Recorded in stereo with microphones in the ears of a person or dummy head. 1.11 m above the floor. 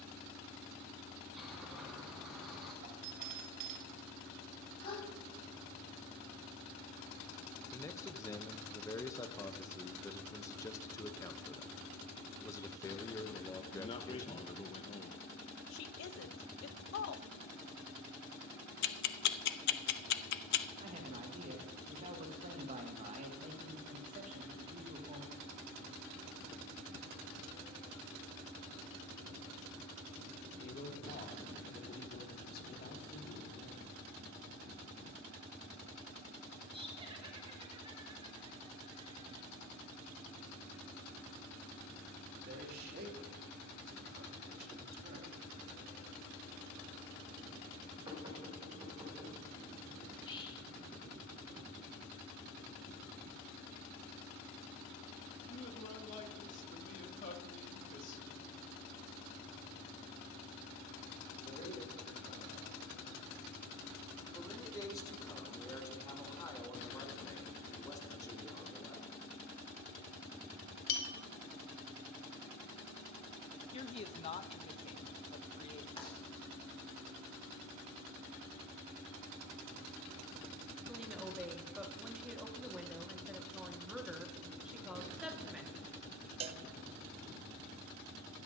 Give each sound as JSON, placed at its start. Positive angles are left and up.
{"t": 1.4, "sound": "a bird", "side_deg": 0, "distance_m": 4.5}
{"t": 2.8, "sound": "a doorbell", "side_deg": -45, "distance_m": 3.0}
{"t": 4.8, "sound": "a gasp", "side_deg": 35, "distance_m": 4.0}
{"t": 7.7, "sound": "a man speaking", "side_deg": 20, "distance_m": 0.6}
{"t": 13.7, "sound": "a man speaking", "side_deg": 25, "distance_m": 0.8}
{"t": 15.7, "sound": "a woman speaking", "side_deg": 75, "distance_m": 0.7}
{"t": 18.8, "sound": "ticking", "side_deg": 65, "distance_m": 0.6}
{"t": 20.8, "sound": "a man speaking", "side_deg": -40, "distance_m": 1.9}
{"t": 30.6, "sound": "a man speaking", "side_deg": 55, "distance_m": 2.0}
{"t": 36.7, "sound": "laughter", "side_deg": -30, "distance_m": 1.9}
{"t": 42.3, "sound": "a man speaking", "side_deg": -60, "distance_m": 2.5}
{"t": 48.1, "sound": "knocking", "side_deg": -25, "distance_m": 4.0}
{"t": 50.1, "sound": "whispering", "side_deg": 20, "distance_m": 0.9}
{"t": 55.5, "sound": "a man speaking", "side_deg": 45, "distance_m": 2.0}
{"t": 61.4, "sound": "a man speaking", "side_deg": 45, "distance_m": 6.5}
{"t": 64.3, "sound": "a man speaking", "side_deg": 20, "distance_m": 2.5}
{"t": 70.9, "sound": "a bell", "side_deg": 50, "distance_m": 2.0}
{"t": 73.7, "sound": "a woman speaking", "side_deg": 35, "distance_m": 0.7}
{"t": 76.0, "sound": "writing", "side_deg": 25, "distance_m": 2.0}
{"t": 80.9, "sound": "a woman speaking", "side_deg": -5, "distance_m": 1.5}
{"t": 86.4, "sound": "a cowbell", "side_deg": -40, "distance_m": 0.6}